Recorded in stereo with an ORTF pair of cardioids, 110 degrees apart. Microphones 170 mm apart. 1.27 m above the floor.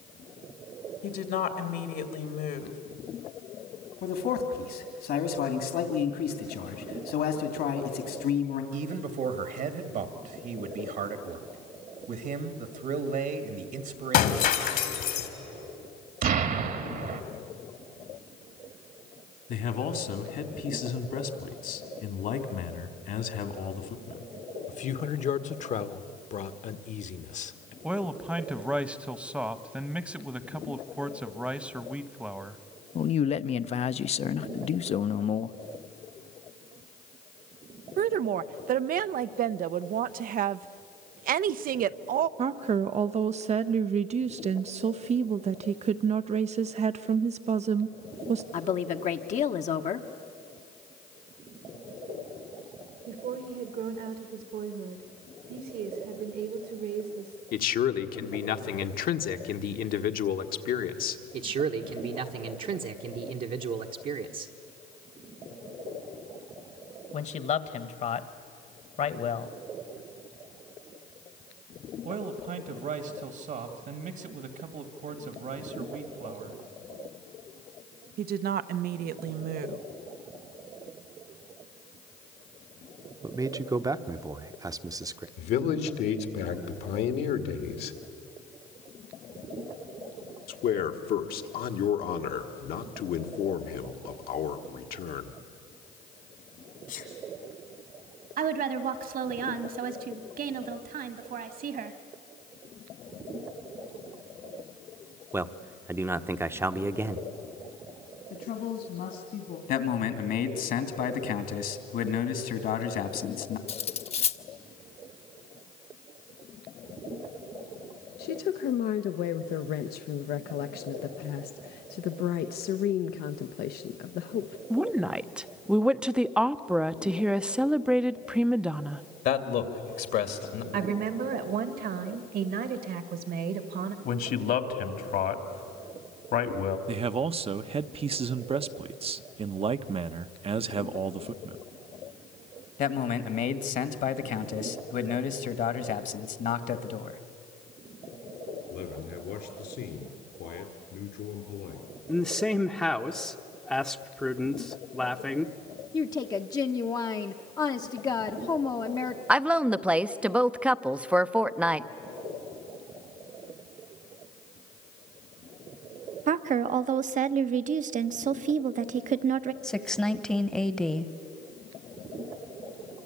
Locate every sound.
1.0 s a woman speaking: 70° left, 2.5 m
4.0 s a man speaking: 65° left, 2.5 m
8.7 s a man speaking: 65° right, 1.9 m
14.1 s breaking glass: 65° left, 2.5 m
16.2 s an explosion: 55° right, 1.7 m
19.5 s a man speaking: 65° left, 2.5 m
24.7 s a man speaking: 45° left, 1.3 m
27.8 s a man speaking: 5° right, 1.1 m
33.0 s a man speaking: 40° left, 0.8 m
38.0 s a woman speaking: 55° right, 0.7 m
42.4 s a woman speaking: 40° right, 0.6 m
48.5 s a woman speaking: 45° left, 1.1 m
53.1 s a woman speaking: 65° right, 1.8 m
57.5 s a man speaking: 60° left, 1.6 m
61.3 s a man speaking: 55° right, 1.3 m
67.1 s a man speaking: 45° left, 1.6 m
72.0 s a man speaking: 60° right, 1.9 m
78.2 s a woman speaking: 65° right, 0.9 m
83.2 s a man speaking: 20° right, 0.9 m
85.4 s a man speaking: 70° left, 2 m
90.5 s a man speaking: 65° left, 1.7 m
96.9 s a sneeze: 65° left, 3 m
98.4 s a woman speaking: 60° right, 1.9 m
105.3 s a man speaking: 15° right, 0.9 m
108.3 s a woman speaking: 65° left, 2.5 m
109.7 s a man speaking: 65° left, 2.5 m
113.7 s cutlery clinking: 40° left, 1.0 m
118.2 s a woman speaking: 65° left, 1.0 m
124.7 s a woman speaking: 5° right, 0.7 m
129.2 s a man speaking: 70° left, 2.5 m
130.7 s a woman speaking: 65° right, 1.9 m
134.1 s a man speaking: 60° left, 2.5 m
136.9 s a man speaking: 35° right, 0.8 m
142.8 s a man speaking: 50° left, 1.8 m
148.7 s a man speaking: 70° left, 3.5 m
152.1 s a man speaking: 5° left, 0.9 m
155.9 s a woman speaking: 25° left, 0.9 m
159.3 s a woman speaking: 5° right, 0.7 m
166.3 s a woman speaking: 50° right, 0.9 m
169.6 s a woman speaking: 5° left, 1.2 m